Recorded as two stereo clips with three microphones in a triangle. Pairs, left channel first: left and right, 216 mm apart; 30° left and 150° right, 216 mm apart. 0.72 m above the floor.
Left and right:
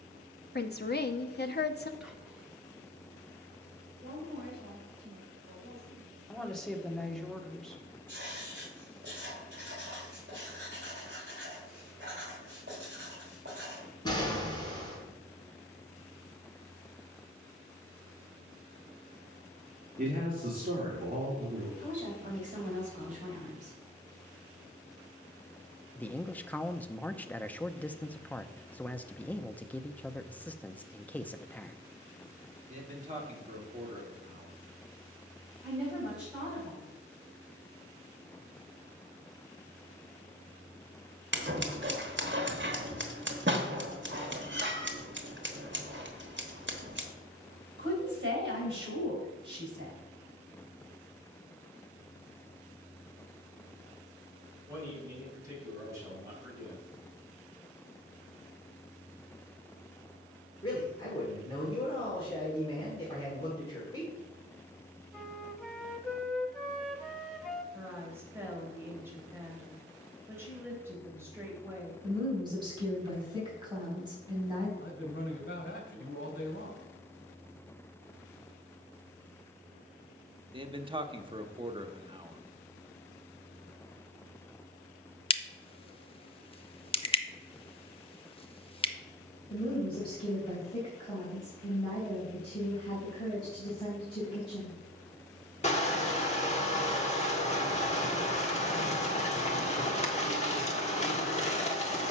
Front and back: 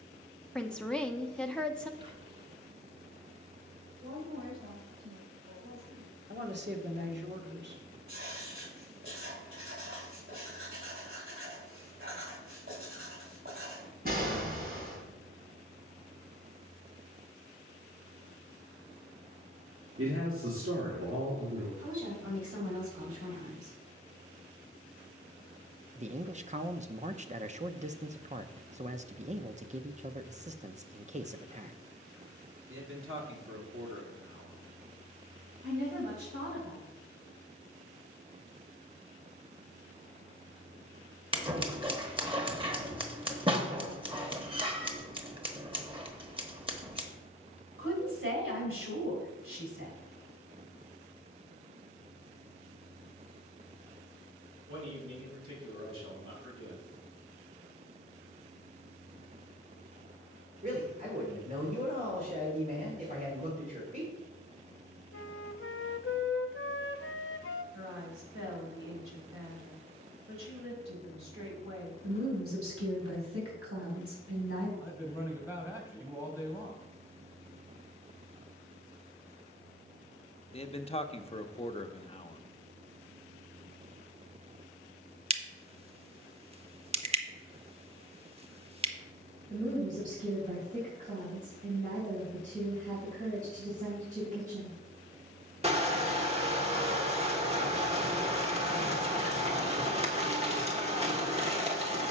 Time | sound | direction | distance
0.6 | a woman speaking | 115° left | 0.8 m
2.0 | whispering | 170° right | 1.0 m
4.0 | a woman speaking | 140° right | 3.5 m
6.3 | a woman speaking | straight behind | 1.4 m
8.1 | writing | 125° right | 3 m
14.1 | an explosion | 160° left | 3 m
20.0 | a man speaking | 140° right | 1.9 m
21.8 | a woman speaking | 150° right | 4.5 m
25.9 | a man speaking | 170° left | 0.6 m
32.7 | a man speaking | 140° right | 2 m
35.6 | a woman speaking | 175° right | 4 m
41.3 | scissors | 85° right | 1.1 m
47.8 | a woman speaking | 130° right | 4 m
54.7 | a man speaking | 165° right | 5 m
60.6 | a man speaking | 160° left | 2.5 m
65.1 | a flute | straight ahead | 0.5 m
67.7 | a woman speaking | 170° right | 3.5 m
72.0 | a woman speaking | 160° right | 4 m
74.8 | a man speaking | 130° left | 3.5 m
80.5 | a man speaking | 30° right | 0.7 m
85.3 | a crack | 155° left | 0.6 m
89.5 | a woman speaking | 160° left | 3.5 m
95.6 | crushing | 150° left | 1.4 m